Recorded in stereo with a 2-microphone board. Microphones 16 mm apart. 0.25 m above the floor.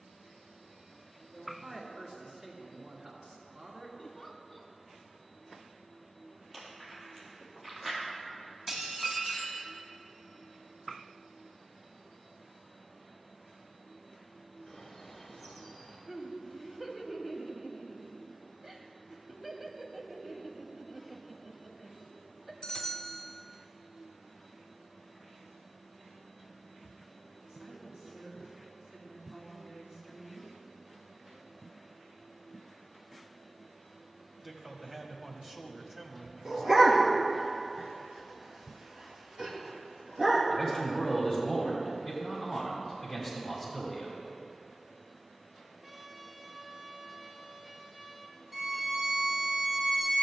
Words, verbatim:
If there were five persons taken in one house, a father, Dick felt the hand upon his shoulder trembling. The Western world is warned, if not armed, against the possibility of it.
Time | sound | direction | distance
1.3 | a man speaking | 60° right (ahead or behind) | 2 m
4.0 | a giggle | 15° left (ahead or behind) | 0.9 m
6.5 | chewing | 15° right (ahead or behind) | 2.5 m
8.7 | dishes clattering | 35° right (ahead or behind) | 1.4 m
14.7 | a bird | 20° left (ahead or behind) | 1.6 m
16.1 | laughter | 25° right (ahead or behind) | 1.0 m
22.6 | a bell | 35° left (ahead or behind) | 0.8 m
27.5 | a woman speaking | 65° right (ahead or behind) | 3 m
34.4 | a man speaking | 20° right (ahead or behind) | 1.0 m
36.5 | a dog barking | 35° right (ahead or behind) | 1.7 m
40.5 | a man speaking | centre (ahead or behind) | 1.4 m
45.8 | a trumpet | 20° right (ahead or behind) | 1.2 m
48.5 | a violin | 20° right (ahead or behind) | 0.8 m